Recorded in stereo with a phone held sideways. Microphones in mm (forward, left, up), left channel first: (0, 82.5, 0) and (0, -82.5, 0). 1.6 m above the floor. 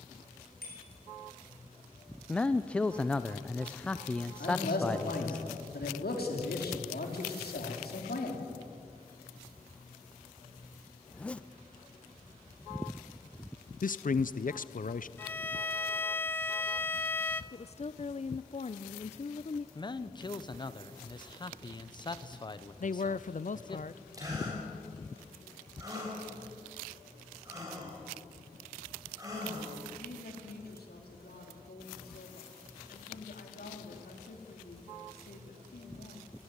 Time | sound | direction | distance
0.6 | a bicycle bell | 70° left (ahead or behind) | 9 m
2.3 | a man speaking | 5° left (ahead or behind) | 0.5 m
4.4 | a man speaking | 85° left | 3.5 m
11.0 | a zipper | 10° left (ahead or behind) | 0.5 m
13.8 | a man speaking | 60° left (ahead or behind) | 0.5 m
15.2 | a violin | 15° left (ahead or behind) | 0.6 m
17.5 | a woman speaking | 45° left (ahead or behind) | 0.5 m
19.8 | a man speaking | 30° left (ahead or behind) | 0.9 m
22.8 | a man speaking | 55° left (ahead or behind) | 0.6 m
24.1 | a gasp | 20° right (ahead or behind) | 6.5 m
30.0 | a woman speaking | 85° left | 3 m